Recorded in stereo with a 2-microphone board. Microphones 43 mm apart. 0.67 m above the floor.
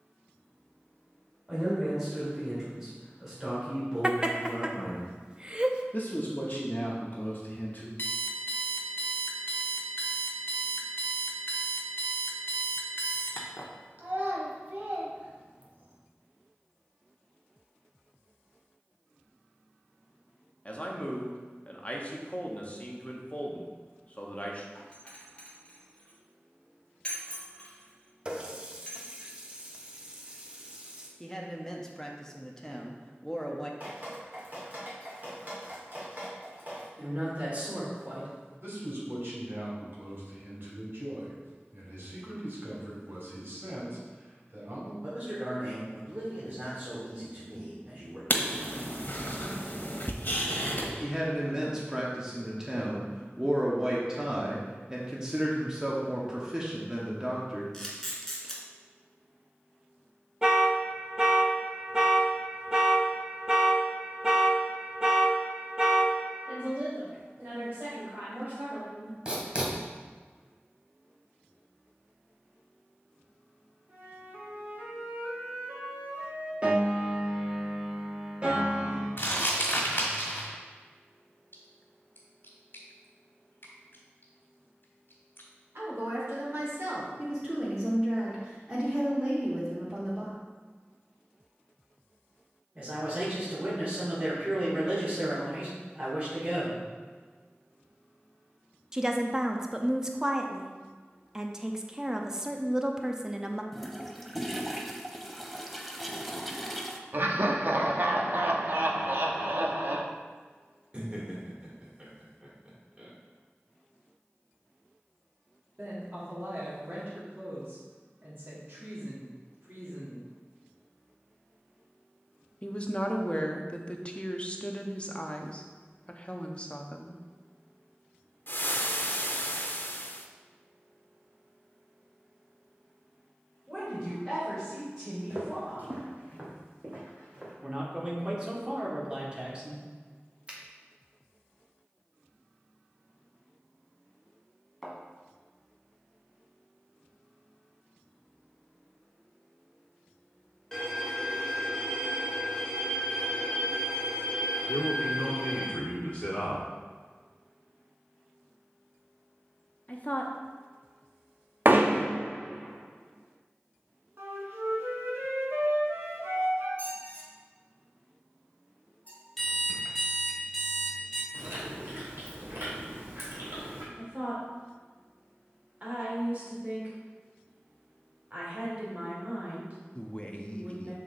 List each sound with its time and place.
1.5 s a man speaking: 15° right (ahead or behind), 2.5 m
4.0 s laughter: 20° right (ahead or behind), 0.6 m
5.9 s a man speaking: 40° left (ahead or behind), 1.0 m
8.0 s an alarm clock: 55° left (ahead or behind), 0.9 m
14.0 s a child speaking: 45° right (ahead or behind), 1.8 m
20.6 s a man speaking: 30° left (ahead or behind), 0.9 m
24.8 s a doorbell: 25° left (ahead or behind), 1.6 m
28.2 s a running tap: 25° right (ahead or behind), 0.8 m
31.2 s a man speaking: 15° left (ahead or behind), 0.8 m
33.8 s dripping: 45° right (ahead or behind), 2.0 m
37.0 s a man speaking: 35° right (ahead or behind), 1.9 m
38.6 s a man speaking: 60° right (ahead or behind), 2.5 m
45.0 s a man speaking: 35° right (ahead or behind), 1.7 m
48.3 s writing: 45° left (ahead or behind), 1.0 m
51.0 s a man speaking: 15° right (ahead or behind), 0.9 m
57.7 s a camera shutter: 10° left (ahead or behind), 1.3 m
60.4 s an alarm: 15° right (ahead or behind), 1.0 m
66.5 s a woman speaking: 55° right (ahead or behind), 2.5 m
69.2 s writing: 25° right (ahead or behind), 1.3 m
73.9 s a flute: 45° right (ahead or behind), 1.4 m
76.6 s a piano: 25° right (ahead or behind), 1.2 m
79.2 s crumpling: 50° left (ahead or behind), 1.6 m
81.5 s a splash: 55° left (ahead or behind), 1.8 m
85.8 s a woman speaking: 75° right (ahead or behind), 2 m
87.2 s a woman speaking: 30° right (ahead or behind), 1.2 m
92.8 s a man speaking: 30° right (ahead or behind), 2.5 m
98.9 s a woman speaking: 15° right (ahead or behind), 0.5 m
103.7 s a toilet flushing: centre (ahead or behind), 0.6 m
107.1 s laughter: 50° right (ahead or behind), 0.7 m
110.9 s laughter: 25° right (ahead or behind), 1.9 m
115.8 s a woman speaking: 50° right (ahead or behind), 1.7 m
122.6 s a woman speaking: 30° left (ahead or behind), 0.6 m
128.5 s frying: 50° left (ahead or behind), 0.5 m
133.7 s a woman speaking: 5° right (ahead or behind), 1.9 m
135.3 s footsteps: 50° right (ahead or behind), 1.4 m; by 137.5 s 30° right (ahead or behind), 2 m
137.6 s a man speaking: 25° right (ahead or behind), 1.5 m
140.5 s a finger snap: 25° right (ahead or behind), 1.1 m
144.8 s a thud: centre (ahead or behind), 1.8 m
150.7 s a violin: 10° left (ahead or behind), 1.8 m
154.7 s a man speaking: 35° left (ahead or behind), 1.3 m
159.9 s a woman speaking: 40° left (ahead or behind), 0.8 m
161.7 s hammering: 50° right (ahead or behind), 0.6 m
164.2 s a flute: 70° right (ahead or behind), 1.4 m
166.8 s a squeak: 40° left (ahead or behind), 1.5 m
169.4 s an alarm clock: centre (ahead or behind), 1.3 m
171.3 s chewing: 65° right (ahead or behind), 2.5 m
173.9 s a woman speaking: 40° right (ahead or behind), 2.5 m
179.9 s a man speaking: 25° left (ahead or behind), 0.5 m